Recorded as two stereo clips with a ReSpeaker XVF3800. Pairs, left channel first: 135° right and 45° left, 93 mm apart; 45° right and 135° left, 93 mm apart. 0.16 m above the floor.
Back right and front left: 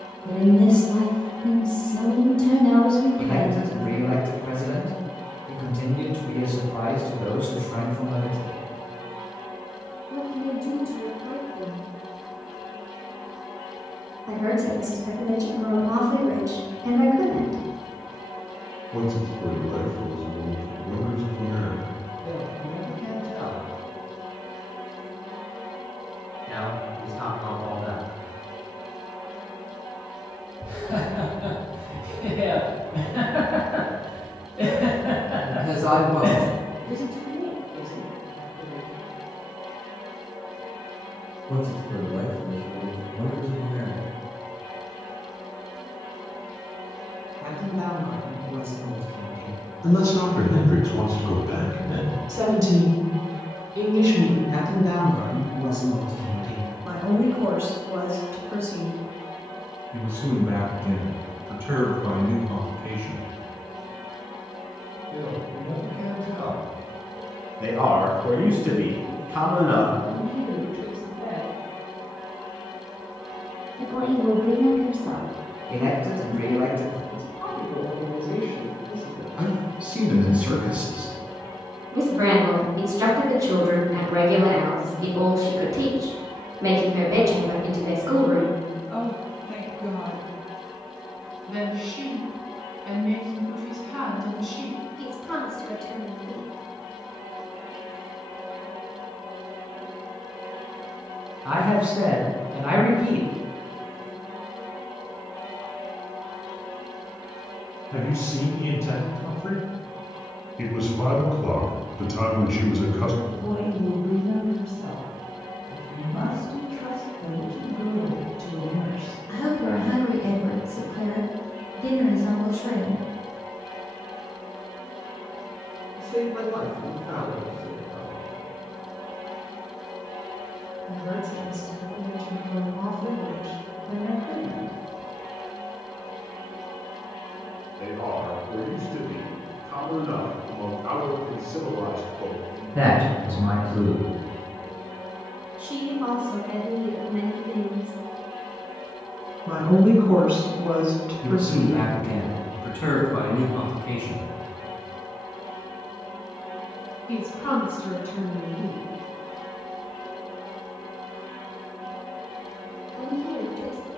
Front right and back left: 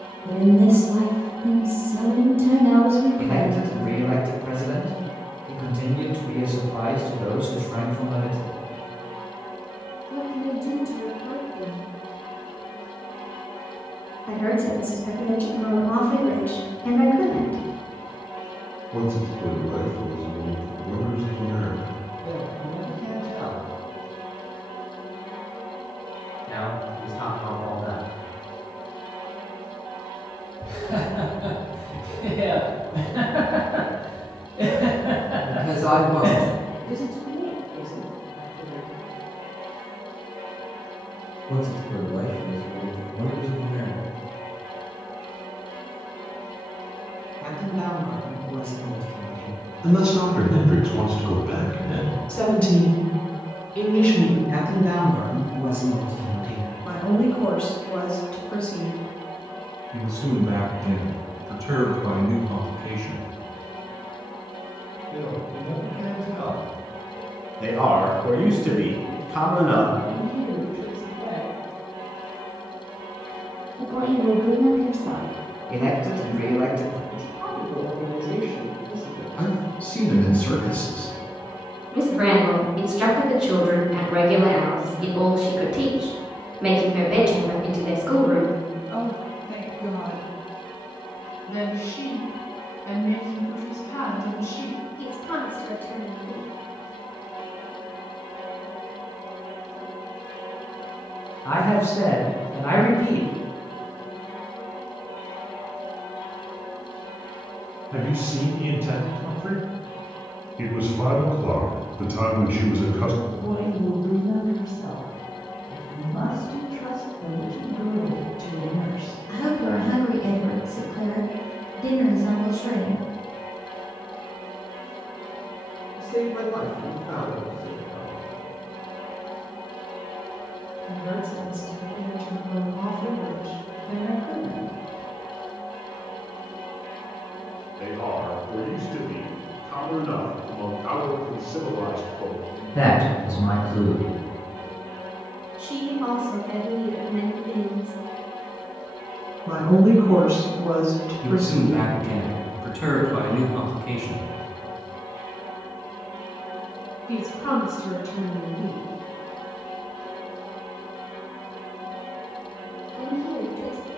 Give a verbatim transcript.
But in this life, things seldom turn out as we planned. Elected and re-elected president, he continued to be a surprise to those who shrank from liberty. What can I do to report them? I heard someone suspected that you'd grown awfully rich, and I couldn't. Once explored life was one of the wonders of America. But you never can tell. No, he's not all balled up. Yeah. Because I won't. It isn't too late, is it, after... Once explored life was one of the wonders of America. Captain Baumgarten was almost right. Unless Doctor Hendricks wants to go back again. seventeen. English me. Captain Baumgarten was almost right. My only course was to proceed. He was soon back again, perturbed by a new complication. Still, you never can tell. They are, or used to be, common enough. One hidden betwixt the dead. The boy will bring up himself. Elected and re-elected. It's a popular organization, isn't it? I've seen them in circuses. Miss Brandwell instructed the children at regular hours in all she could teach, making her bedchamber into their schoolroom. Oh, thank God. Then she, and made him put his hand in the sheep. He has promised to return in a week. I have said, and I repeat. Have you seen the intendant, Humphrey? It was five o'clock, the time when she was accustomed. The boy will bring up herself, but you must entrust the little girl to a nurse. I hope you are hungry, Edward, said Clara. Dinner is almost ready. You saved my life from the fowler, said Carl. I heard someone suspected that you'd grown awfully rich, and I couldn't. They are, or used to be, common enough among outwardly civilized folk. That was my clue. She also had need of many things. My only course was to proceed. He was soon back again, perturbed by a new complication. He has promised to return in a week. One hidden betwixt the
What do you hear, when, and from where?
0.2 s a woman speaking: 160° left, 1.2 m
3.2 s a man speaking: 175° right, 1.6 m
10.1 s a woman speaking: 10° right, 1.4 m
14.3 s a woman speaking: 20° left, 1.4 m
18.9 s a man speaking: 135° left, 1.2 m
22.2 s a man speaking: 155° left, 1.8 m
26.5 s a man speaking: 45° right, 1.7 m
30.6 s laughter: 120° left, 2.0 m
35.4 s a woman speaking: 70° left, 1.2 m
36.8 s a woman speaking: 145° left, 1.3 m
41.5 s a man speaking: 75° right, 1.8 m
47.4 s a man speaking: 20° left, 1.3 m
49.8 s a man speaking: 150° right, 1.6 m
52.3 s a woman speaking: 25° left, 1.7 m
54.5 s a man speaking: 165° right, 1.5 m
56.8 s a woman speaking: 20° left, 1.4 m
59.9 s a man speaking: 100° left, 1.7 m
65.1 s a man speaking: 165° right, 1.5 m
67.6 s a man speaking: 65° left, 1.2 m
70.0 s a woman speaking: 145° left, 2.0 m
73.8 s a woman speaking: 105° left, 1.5 m
75.7 s a man speaking: 75° left, 1.2 m
77.1 s a woman speaking: 170° right, 1.4 m
79.4 s a man speaking: straight ahead, 1.0 m
81.9 s a woman speaking: 60° left, 1.7 m
88.9 s a woman speaking: 80° right, 1.5 m
91.5 s a woman speaking: 40° right, 1.1 m
95.0 s a woman speaking: 60° right, 1.1 m
101.5 s a man speaking: 15° right, 1.1 m
107.9 s a man speaking: 175° right, 1.9 m
110.6 s a man speaking: 130° left, 1.1 m
113.2 s a woman speaking: 50° right, 1.7 m
119.3 s a woman speaking: 85° right, 1.7 m
126.0 s a man speaking: 40° right, 1.3 m
130.9 s a woman speaking: 105° right, 1.5 m
137.8 s a man speaking: 50° left, 1.9 m
142.8 s a man speaking: 5° right, 1.8 m
145.6 s a woman speaking: 85° left, 1.0 m
149.5 s a woman speaking: 100° left, 1.3 m
151.2 s a man speaking: 145° right, 1.2 m
157.1 s a woman speaking: 75° right, 1.6 m
162.9 s a woman speaking: 5° left, 1.6 m